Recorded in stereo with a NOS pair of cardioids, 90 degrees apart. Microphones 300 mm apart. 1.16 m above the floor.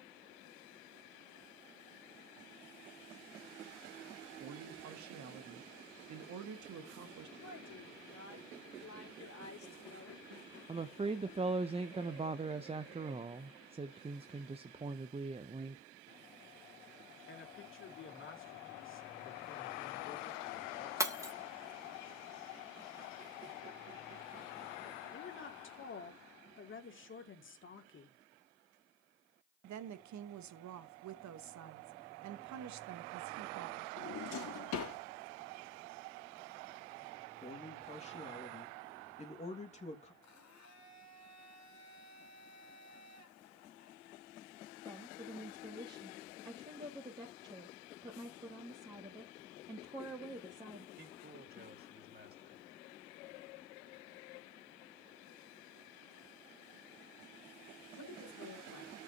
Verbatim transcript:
or impartiality in order to accomplish... I'm afraid the fellows ain't gonna bother us after all, said Kingston disappointedly at length. And a picture would be a masterpiece. They were not tall, but rather short and stocky. Then the king was wroth with those sons, and punished them as he thought. Only partiality, in order to accomplish... Then, with an inspiration, I turned over the deck chair, put my foot on the side of it, and tore away the side. Equal jealousy is master.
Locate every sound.
4.4 s a man speaking: 70° right, 1.8 m
7.4 s a woman speaking: 65° left, 4 m
10.7 s a woman speaking: 20° right, 0.5 m
17.3 s a man speaking: 40° left, 3 m
21.0 s breaking glass: 10° right, 1.5 m
25.1 s a woman speaking: 40° left, 2.5 m
29.6 s a woman speaking: 70° right, 1.1 m
34.0 s a drawer: 70° left, 4 m
37.4 s a man speaking: 20° left, 1.8 m
40.2 s a blender: 65° left, 5 m
44.9 s a woman speaking: 15° right, 1.7 m
51.0 s a man speaking: 30° right, 3 m
58.0 s a woman speaking: 60° left, 4.5 m